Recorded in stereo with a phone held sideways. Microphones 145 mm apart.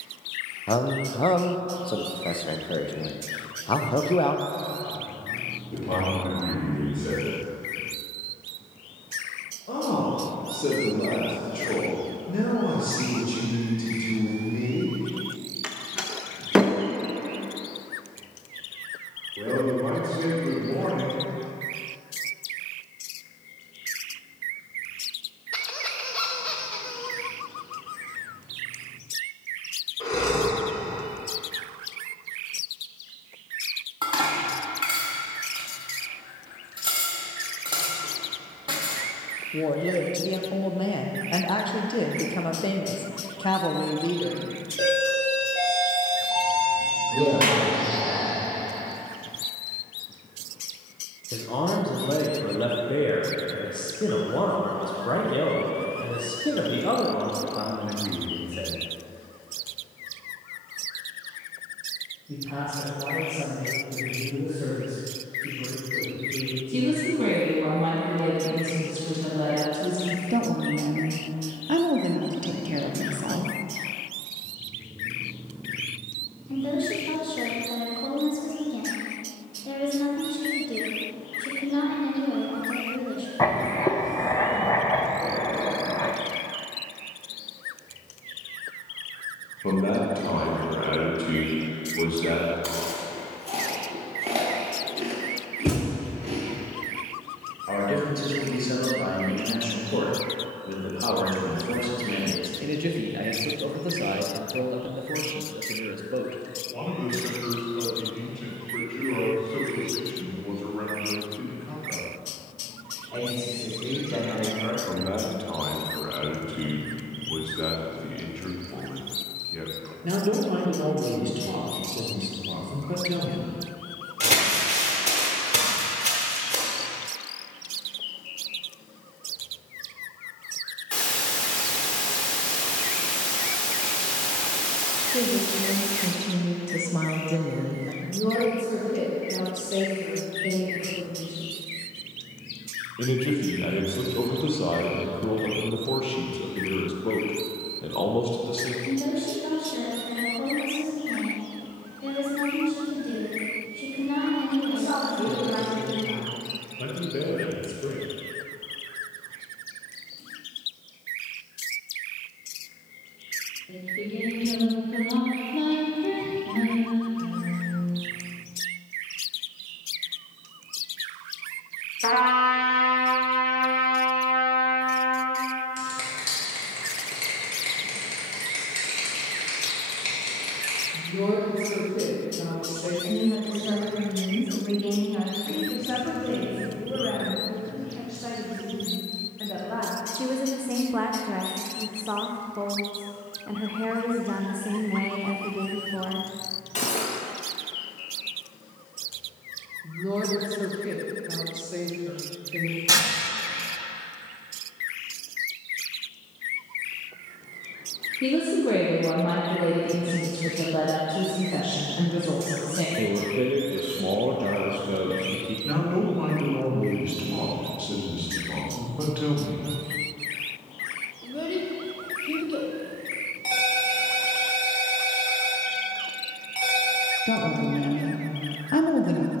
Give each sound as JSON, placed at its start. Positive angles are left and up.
{"t": 0.7, "sound": "a man speaking", "side_deg": 35, "distance_m": 0.5}
{"t": 5.7, "sound": "a man speaking", "side_deg": 70, "distance_m": 1.8}
{"t": 9.7, "sound": "a man speaking", "side_deg": 75, "distance_m": 1.8}
{"t": 15.6, "sound": "a door slam", "side_deg": -5, "distance_m": 0.5}
{"t": 19.4, "sound": "a man speaking", "side_deg": -30, "distance_m": 2.5}
{"t": 25.5, "sound": "a squeak", "side_deg": 10, "distance_m": 0.7}
{"t": 30.0, "sound": "breathing", "side_deg": 25, "distance_m": 1.7}
{"t": 34.0, "sound": "dishes clattering", "side_deg": -35, "distance_m": 0.9}
{"t": 39.5, "sound": "a woman speaking", "side_deg": 35, "distance_m": 0.7}
{"t": 44.8, "sound": "a doorbell", "side_deg": 30, "distance_m": 1.9}
{"t": 47.4, "sound": "a clap", "side_deg": -70, "distance_m": 0.6}
{"t": 51.3, "sound": "a man speaking", "side_deg": 30, "distance_m": 0.8}
{"t": 57.4, "sound": "a man speaking", "side_deg": -15, "distance_m": 0.8}
{"t": 62.3, "sound": "a man speaking", "side_deg": -10, "distance_m": 2.5}
{"t": 66.7, "sound": "a woman speaking", "side_deg": -45, "distance_m": 2.5}
{"t": 70.3, "sound": "a woman speaking", "side_deg": -60, "distance_m": 0.7}
{"t": 76.5, "sound": "a woman speaking", "side_deg": 35, "distance_m": 1.4}
{"t": 83.4, "sound": "writing", "side_deg": 20, "distance_m": 0.5}
{"t": 89.6, "sound": "a man speaking", "side_deg": 80, "distance_m": 1.3}
{"t": 92.6, "sound": "chewing", "side_deg": -45, "distance_m": 1.0}
{"t": 95.7, "sound": "a thud", "side_deg": 5, "distance_m": 1.1}
{"t": 97.7, "sound": "a man speaking", "side_deg": 85, "distance_m": 1.3}
{"t": 102.6, "sound": "a man speaking", "side_deg": -85, "distance_m": 0.6}
{"t": 106.7, "sound": "a man speaking", "side_deg": 5, "distance_m": 2.0}
{"t": 113.1, "sound": "a man speaking", "side_deg": 25, "distance_m": 2.5}
{"t": 114.9, "sound": "a man speaking", "side_deg": 5, "distance_m": 1.0}
{"t": 120.0, "sound": "a man speaking", "side_deg": -60, "distance_m": 1.1}
{"t": 124.2, "sound": "crumpling", "side_deg": -50, "distance_m": 1.3}
{"t": 130.9, "sound": "a hiss", "side_deg": 10, "distance_m": 1.2}
{"t": 135.1, "sound": "a woman speaking", "side_deg": 15, "distance_m": 0.7}
{"t": 138.0, "sound": "a woman speaking", "side_deg": 60, "distance_m": 1.1}
{"t": 143.0, "sound": "a man speaking", "side_deg": 40, "distance_m": 0.8}
{"t": 148.8, "sound": "a woman speaking", "side_deg": 85, "distance_m": 2.5}
{"t": 154.7, "sound": "a woman speaking", "side_deg": 75, "distance_m": 1.0}
{"t": 156.8, "sound": "a man speaking", "side_deg": 90, "distance_m": 1.0}
{"t": 163.7, "sound": "singing", "side_deg": 50, "distance_m": 1.2}
{"t": 167.1, "sound": "a phone buzzing", "side_deg": 75, "distance_m": 1.2}
{"t": 172.0, "sound": "a trumpet", "side_deg": 80, "distance_m": 0.7}
{"t": 175.8, "sound": "a finger snap", "side_deg": 55, "distance_m": 1.8}
{"t": 180.9, "sound": "a woman speaking", "side_deg": 80, "distance_m": 1.6}
{"t": 183.0, "sound": "a woman speaking", "side_deg": 5, "distance_m": 2.5}
{"t": 185.7, "sound": "a woman speaking", "side_deg": 5, "distance_m": 1.1}
{"t": 190.1, "sound": "a woman speaking", "side_deg": -15, "distance_m": 0.5}
{"t": 196.8, "sound": "cutlery clinking", "side_deg": 55, "distance_m": 0.7}
{"t": 199.8, "sound": "a woman speaking", "side_deg": -5, "distance_m": 1.3}
{"t": 202.9, "sound": "tearing paper", "side_deg": -25, "distance_m": 0.6}
{"t": 208.2, "sound": "a woman speaking", "side_deg": 35, "distance_m": 0.8}
{"t": 213.0, "sound": "a man speaking", "side_deg": -60, "distance_m": 0.5}
{"t": 215.7, "sound": "a man speaking", "side_deg": -10, "distance_m": 1.7}
{"t": 221.2, "sound": "a child speaking", "side_deg": 30, "distance_m": 1.1}
{"t": 223.4, "sound": "a ringtone", "side_deg": 70, "distance_m": 1.6}
{"t": 227.3, "sound": "a woman speaking", "side_deg": 75, "distance_m": 0.6}